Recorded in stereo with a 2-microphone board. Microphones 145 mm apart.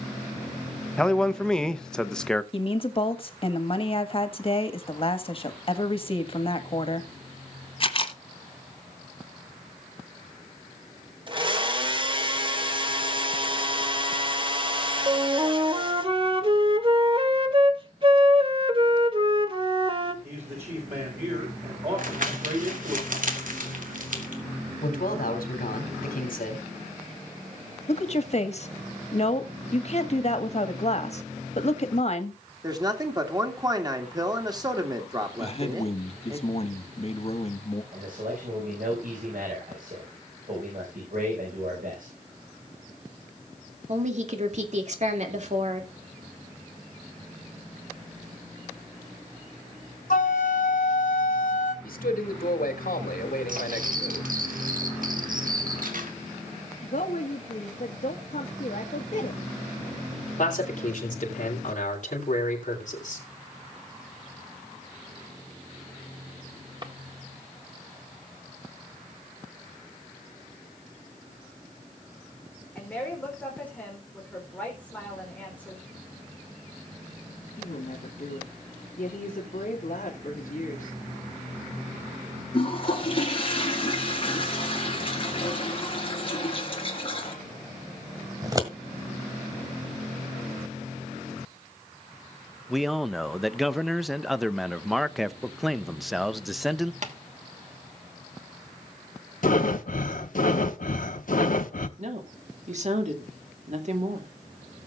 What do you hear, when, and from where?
1.0 s a man speaking: 5° left (ahead or behind), 0.8 m
2.5 s a woman speaking: 40° left (ahead or behind), 1.4 m
7.8 s a camera shutter: 40° left (ahead or behind), 1.0 m
11.3 s a blender: 35° right (ahead or behind), 0.9 m
15.1 s a flute: 35° right (ahead or behind), 1.0 m
20.2 s a man speaking: 50° right (ahead or behind), 4 m
22.0 s crumpling: 65° right (ahead or behind), 2 m
24.8 s a man speaking: 75° left (ahead or behind), 3.5 m
27.9 s a woman speaking: 50° left (ahead or behind), 1.5 m
32.6 s a man speaking: 25° right (ahead or behind), 2 m
35.4 s a man speaking: 45° left (ahead or behind), 1.5 m
37.9 s a man speaking: 70° right (ahead or behind), 5 m
43.9 s a woman speaking: 55° right (ahead or behind), 2.5 m
50.1 s a flute: 70° left (ahead or behind), 3 m
51.8 s a man speaking: 85° left, 2 m
53.5 s cutlery clinking: 70° right (ahead or behind), 1.5 m
56.8 s a woman speaking: 70° left (ahead or behind), 1.3 m
60.4 s a man speaking: 60° left (ahead or behind), 3.5 m
66.8 s a drawer: 30° right (ahead or behind), 1.5 m
72.8 s a woman speaking: 10° left (ahead or behind), 3.5 m
77.6 s a woman speaking: 60° left (ahead or behind), 2.5 m
82.5 s a toilet flushing: 40° left (ahead or behind), 3 m
88.4 s scissors: 25° right (ahead or behind), 1.7 m
92.7 s a man speaking: centre (ahead or behind), 0.6 m
97.0 s tapping: 55° right (ahead or behind), 1.3 m
99.4 s breathing: 70° left (ahead or behind), 0.9 m
102.0 s a woman speaking: 55° right (ahead or behind), 2 m